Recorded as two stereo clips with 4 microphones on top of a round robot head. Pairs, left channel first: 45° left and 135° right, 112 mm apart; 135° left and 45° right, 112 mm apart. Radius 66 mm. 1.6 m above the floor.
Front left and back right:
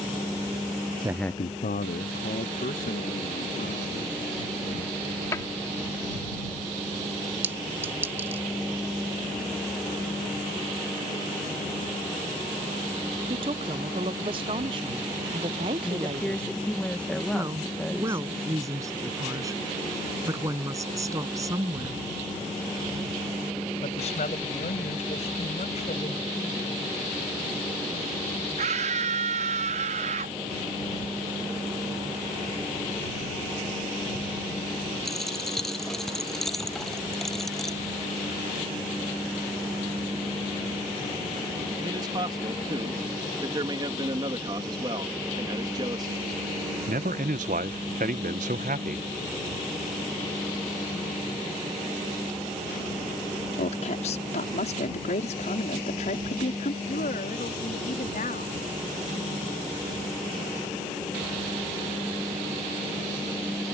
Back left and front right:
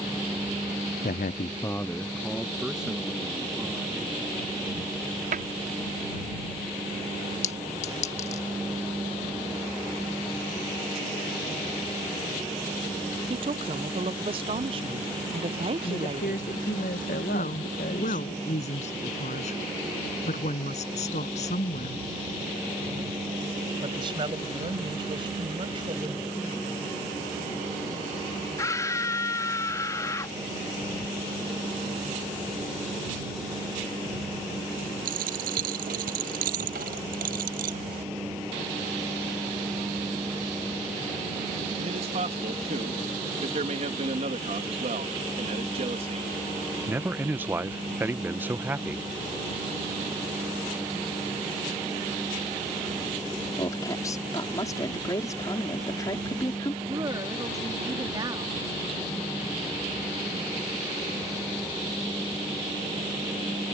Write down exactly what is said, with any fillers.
The Happy Father. All person. He took them with a look of astonishment. But thank you, lady. It appears that he wears their robes, but... Well, reasons to be harsh. But one must stop somewhere. But the smell of the ornaments was too much for them. It is possible, too, that there may have been another cause as well, and that is jealousy. Never in his life had he been so happy. Old Camp Spot must have the greatest ornament the tribe could be accomplished. Sure, it'll be even now.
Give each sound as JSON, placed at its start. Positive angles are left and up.
{"t": 1.0, "sound": "a man speaking", "azimuth_deg": 160}
{"t": 5.3, "sound": "a cupboard door", "azimuth_deg": -25}
{"t": 7.4, "sound": "a clink", "azimuth_deg": 155}
{"t": 13.3, "sound": "a woman speaking", "azimuth_deg": -85}
{"t": 15.8, "sound": "a woman speaking", "azimuth_deg": 125}
{"t": 17.3, "sound": "a woman speaking", "azimuth_deg": 160}
{"t": 23.8, "sound": "a woman speaking", "azimuth_deg": 10}
{"t": 28.6, "sound": "a scream", "azimuth_deg": -160}
{"t": 35.0, "sound": "a dropped coin", "azimuth_deg": -45}
{"t": 41.8, "sound": "a man speaking", "azimuth_deg": -80}
{"t": 46.9, "sound": "a man speaking", "azimuth_deg": -115}
{"t": 53.6, "sound": "a woman speaking", "azimuth_deg": 75}
{"t": 56.9, "sound": "a woman speaking", "azimuth_deg": 20}